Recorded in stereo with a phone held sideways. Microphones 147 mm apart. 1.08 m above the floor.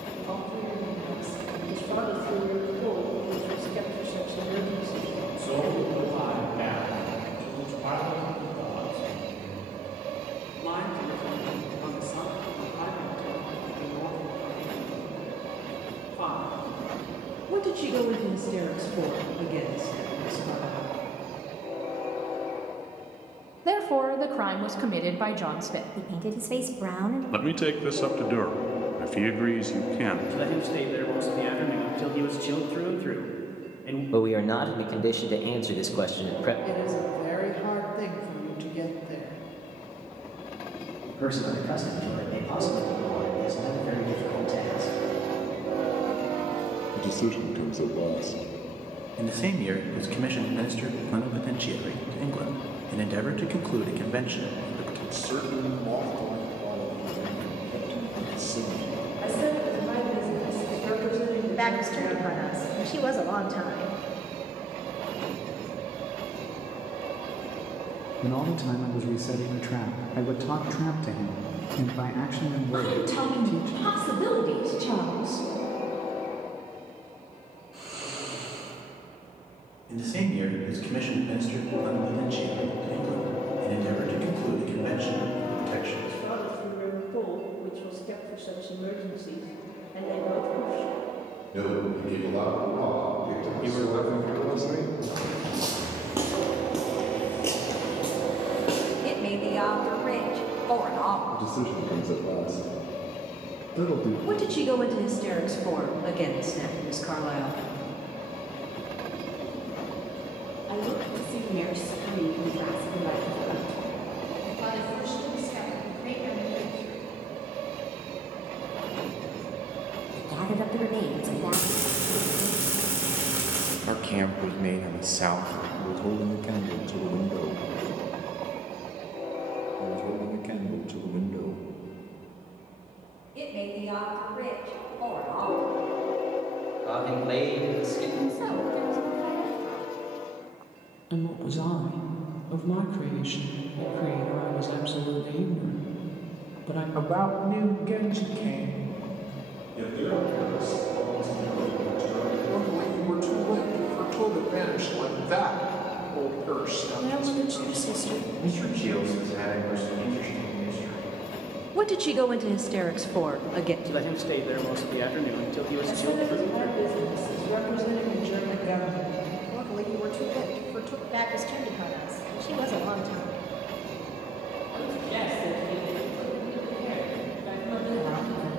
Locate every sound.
0.1 s a woman speaking: 65° right (ahead or behind), 3.5 m
1.7 s a woman speaking: 65° right (ahead or behind), 1.3 m
5.4 s a man speaking: 75° right (ahead or behind), 2.5 m
10.6 s a woman speaking: 70° left (ahead or behind), 1.7 m
17.5 s a woman speaking: 65° right (ahead or behind), 0.7 m
23.6 s a woman speaking: 20° right (ahead or behind), 0.5 m
26.0 s a woman speaking: 15° right (ahead or behind), 0.6 m
27.3 s a man speaking: 5° left (ahead or behind), 0.5 m
30.3 s a man speaking: 15° left (ahead or behind), 1.0 m
34.1 s a man speaking: 20° left (ahead or behind), 0.6 m
36.6 s a woman speaking: 60° left (ahead or behind), 0.9 m
41.1 s a man speaking: 35° left (ahead or behind), 1.7 m
47.0 s a man speaking: 55° left (ahead or behind), 0.6 m
49.2 s a man speaking: 10° right (ahead or behind), 0.7 m
55.1 s a man speaking: 50° right (ahead or behind), 1.1 m
59.2 s a woman speaking: 15° right (ahead or behind), 2.0 m
61.5 s a woman speaking: 5° left (ahead or behind), 0.7 m
68.2 s a man speaking: 15° left (ahead or behind), 0.5 m
72.7 s a woman speaking: 20° left (ahead or behind), 1.1 m
77.7 s snoring: 5° right (ahead or behind), 3 m
79.9 s a man speaking: 50° right (ahead or behind), 3 m
86.0 s a woman speaking: 80° left, 1.1 m
91.5 s a man speaking: 70° right (ahead or behind), 3.5 m
93.6 s a man speaking: 10° right (ahead or behind), 2 m
95.0 s footsteps: 30° right (ahead or behind), 2 m; by 98.9 s 40° left (ahead or behind), 1.7 m
99.0 s a woman speaking: 5° left (ahead or behind), 1.3 m
101.3 s a man speaking: 45° left (ahead or behind), 0.9 m
104.2 s a woman speaking: 5° left (ahead or behind), 1.4 m
110.7 s a woman speaking: 40° right (ahead or behind), 2 m
114.6 s a woman speaking: 70° right (ahead or behind), 3.5 m
120.2 s a woman speaking: 25° right (ahead or behind), 1.1 m
121.5 s frying: 15° right (ahead or behind), 0.8 m
123.9 s a man speaking: 65° right (ahead or behind), 0.6 m
125.8 s a man speaking: 25° left (ahead or behind), 0.6 m
129.8 s a man speaking: 65° right (ahead or behind), 0.9 m
133.3 s a woman speaking: 55° right (ahead or behind), 2.5 m
136.8 s a man speaking: centre (ahead or behind), 2.0 m
138.2 s a woman speaking: 25° right (ahead or behind), 1.0 m
141.1 s a woman speaking: 45° left (ahead or behind), 1.0 m
146.9 s a woman speaking: 20° right (ahead or behind), 1.1 m
149.7 s a man speaking: 75° right (ahead or behind), 2 m
152.5 s a woman speaking: 15° right (ahead or behind), 1.7 m
157.0 s a woman speaking: centre (ahead or behind), 0.9 m
158.4 s a man speaking: 20° right (ahead or behind), 2.5 m
161.8 s a woman speaking: 5° right (ahead or behind), 0.5 m
163.8 s a man speaking: 20° left (ahead or behind), 0.6 m
165.9 s a woman speaking: 45° left (ahead or behind), 2.0 m
169.5 s a woman speaking: centre (ahead or behind), 0.6 m
171.1 s a woman speaking: 45° right (ahead or behind), 0.7 m
174.7 s a man speaking: 30° right (ahead or behind), 2.5 m